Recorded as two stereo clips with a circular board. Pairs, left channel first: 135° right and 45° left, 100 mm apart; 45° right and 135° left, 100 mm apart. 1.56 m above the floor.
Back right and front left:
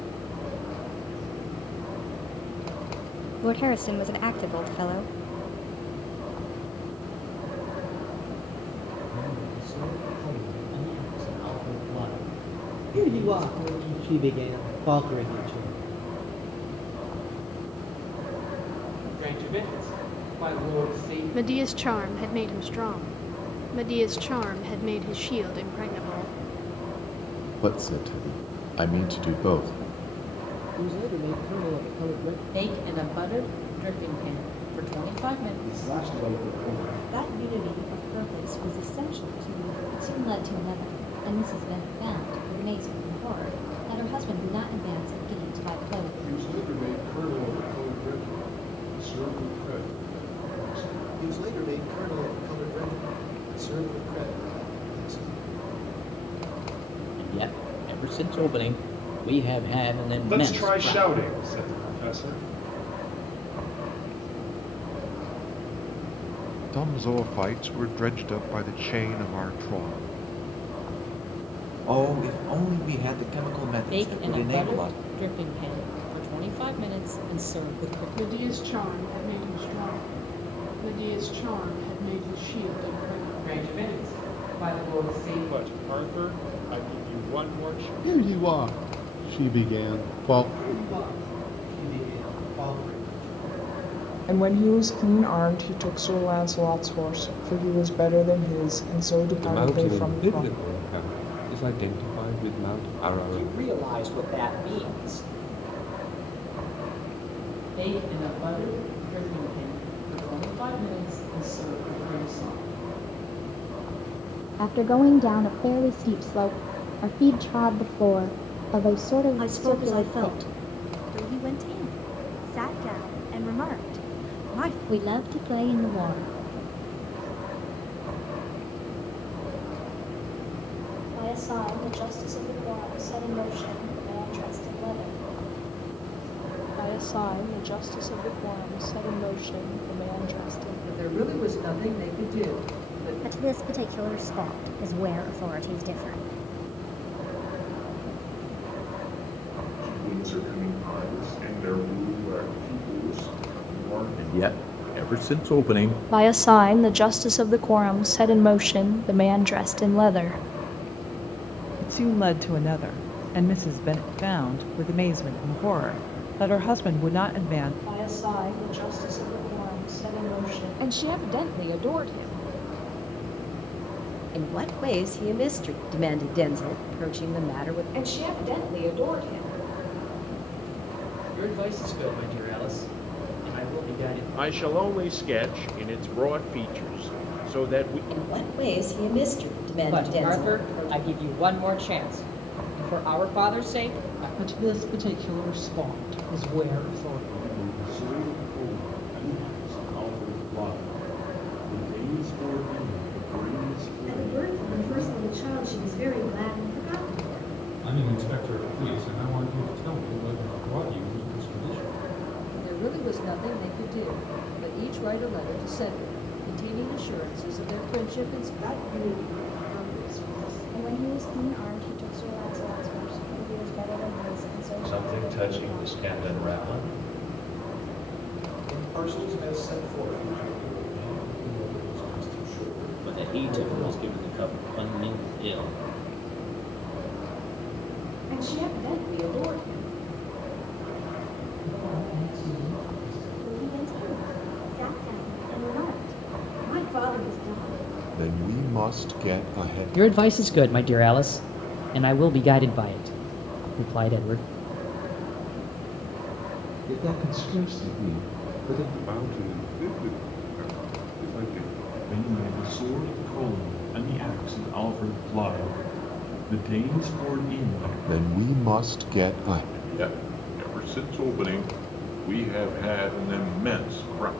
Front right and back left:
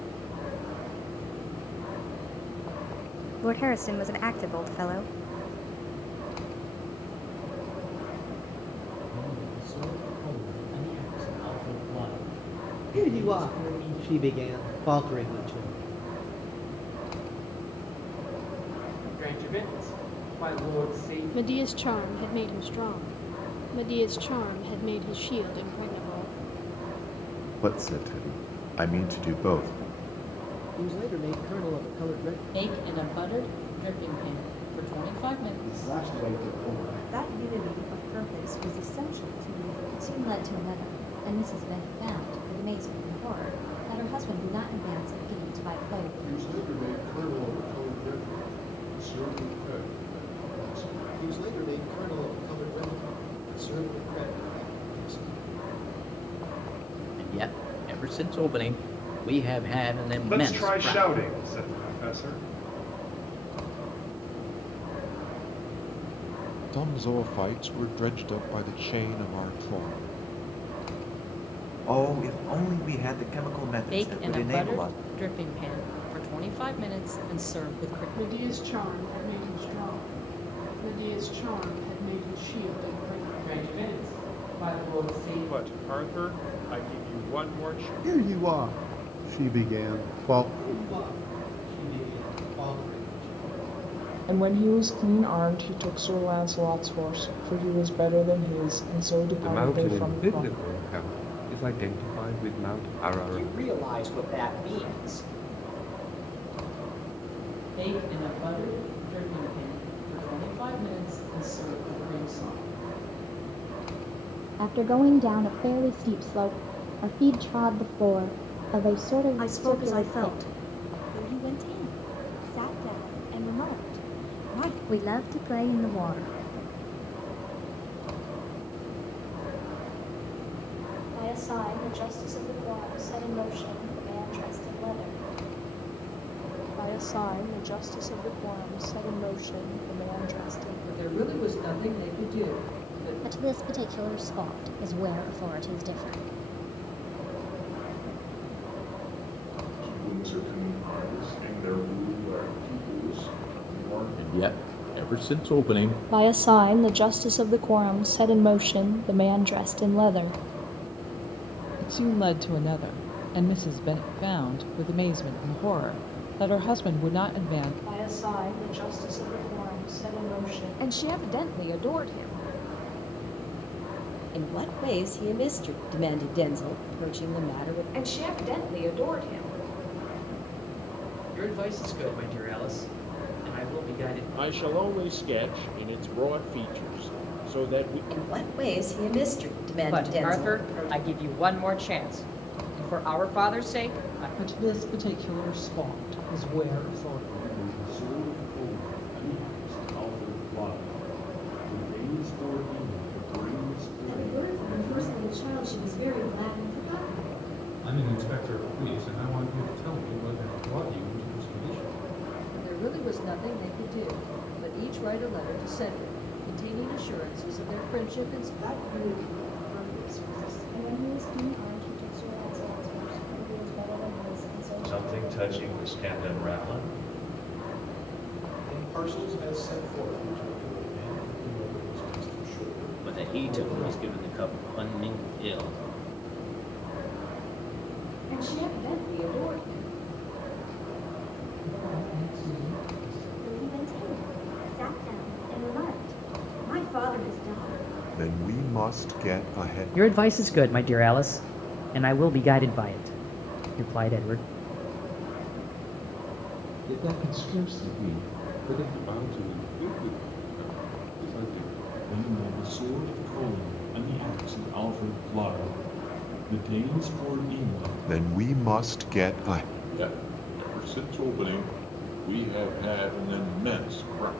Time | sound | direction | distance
3.4 | a woman speaking | 105° right | 0.6 m
9.1 | a man speaking | 70° left | 8 m
12.9 | a man speaking | 45° left | 1.1 m
19.2 | a woman speaking | 20° left | 5 m
21.3 | a woman speaking | 35° right | 0.6 m
27.6 | a man speaking | 110° right | 1.0 m
30.8 | a man speaking | 40° left | 0.8 m
32.5 | a woman speaking | 10° right | 2.5 m
35.6 | a man speaking | 30° left | 4 m
37.1 | a woman speaking | 75° left | 1.8 m
39.9 | a woman speaking | 80° left | 2.5 m
46.2 | a man speaking | 80° left | 7 m
51.2 | a man speaking | 10° right | 3.5 m
57.2 | a man speaking | 135° right | 1.2 m
60.2 | a man speaking | 30° left | 3.5 m
66.7 | a man speaking | 60° right | 0.5 m
71.9 | a man speaking | 25° left | 1.5 m
73.9 | a woman speaking | 40° left | 1.3 m
78.2 | a woman speaking | 90° left | 2.5 m
83.4 | a woman speaking | 95° left | 6.5 m
85.5 | a woman speaking | 35° left | 1.3 m
88.0 | a man speaking | 165° right | 0.6 m
90.5 | a man speaking | 110° left | 9.5 m
94.3 | a woman speaking | 175° left | 0.9 m
99.4 | a man speaking | 115° right | 1.3 m
103.3 | a man speaking | 45° left | 4 m
107.8 | a woman speaking | 90° left | 8 m
114.6 | a woman speaking | 175° left | 0.5 m
119.4 | a woman speaking | 20° left | 1.4 m
121.1 | a woman speaking | 50° right | 0.7 m
124.9 | a woman speaking | 15° left | 0.9 m
131.1 | a woman speaking | 50° left | 8 m
136.8 | a woman speaking | 95° right | 0.8 m
140.9 | a woman speaking | 15° right | 3 m
143.2 | a woman speaking | 105° left | 0.6 m
149.8 | a man speaking | 105° left | 3.5 m
154.2 | a man speaking | 75° right | 0.6 m
156.1 | a woman speaking | 130° left | 0.6 m
161.8 | a woman speaking | 65° right | 0.6 m
167.8 | a woman speaking | 60° left | 6 m
170.8 | a woman speaking | 5° left | 0.8 m
174.3 | a woman speaking | 55° right | 0.9 m
177.9 | a woman speaking | 45° left | 5 m
181.3 | a man speaking | 45° left | 4.5 m
184.4 | a man speaking | 125° left | 0.9 m
188.1 | a woman speaking | 135° right | 2 m
189.9 | a woman speaking | 45° left | 1.6 m
194.4 | a woman speaking | straight ahead | 1.9 m
197.3 | a man speaking | 5° right | 3 m
204.1 | a woman speaking | 115° left | 8 m
207.8 | a man speaking | 70° left | 8 m
212.5 | a woman speaking | 90° right | 1.8 m
218.6 | a woman speaking | 85° left | 5.5 m
220.7 | a woman speaking | 140° left | 1.1 m
224.8 | a man speaking | 55° left | 7 m
228.7 | a man speaking | 45° left | 7.5 m
233.1 | a man speaking | 45° left | 3 m
238.3 | a woman speaking | 5° right | 3.5 m
241.6 | a man speaking | 70° left | 9 m
243.4 | a woman speaking | 45° left | 5.5 m
248.2 | a man speaking | 20° left | 0.9 m
249.9 | a man speaking | 110° right | 0.5 m
256.9 | a man speaking | 95° left | 1.5 m
258.9 | a man speaking | 20° right | 2 m
262.1 | a man speaking | 150° left | 2.5 m
268.1 | a man speaking | 50° left | 0.6 m
269.7 | a man speaking | 115° left | 2.5 m